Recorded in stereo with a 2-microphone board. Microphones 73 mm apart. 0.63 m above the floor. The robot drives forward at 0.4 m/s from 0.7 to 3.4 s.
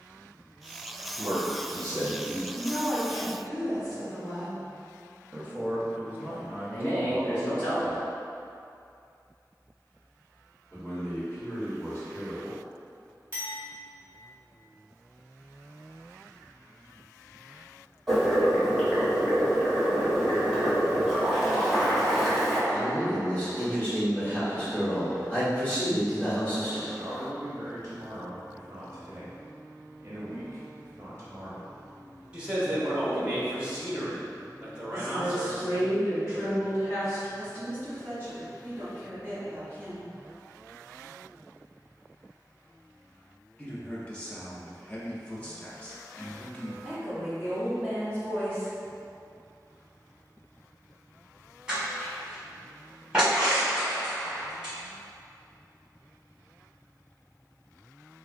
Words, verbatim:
Work, said she. No, I can't do that, said the lad. Therefore, there was not time. Nay, there's no telling. But when they appeared, it was terrible. Reading this interesting but hapless girl, I proceeded to the house of Sir. She says they were only made for scenery, like the rhinoceros. Swayed and trembled half. As to Mister Fletcher, we don't care a bit about him. Peter heard the sound of heavy footsteps and looking, echoing the old man's voice.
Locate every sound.
1.2 s a man speaking: 55° right (ahead or behind), 1.0 m
2.5 s a woman speaking: 10° right (ahead or behind), 1.2 m; by 4.6 s 5° right (ahead or behind), 1.5 m
5.3 s a man speaking: 25° right (ahead or behind), 0.7 m
6.7 s a man speaking: 20° left (ahead or behind), 2.0 m
10.7 s a man speaking: 20° left (ahead or behind), 2.0 m
13.3 s a clink: 35° right (ahead or behind), 1.5 m
18.1 s boiling: 5° right (ahead or behind), 1.3 m
22.7 s a man speaking: 20° left (ahead or behind), 1.4 m
26.9 s a man speaking: 35° right (ahead or behind), 0.6 m
32.3 s a man speaking: 20° right (ahead or behind), 1.0 m
34.9 s a woman speaking: 45° left (ahead or behind), 1.9 m
37.4 s a woman speaking: 30° right (ahead or behind), 1.5 m
43.6 s a man speaking: 15° left (ahead or behind), 0.6 m
46.9 s a woman speaking: 25° right (ahead or behind), 1.3 m
51.7 s crushing: 15° right (ahead or behind), 1.6 m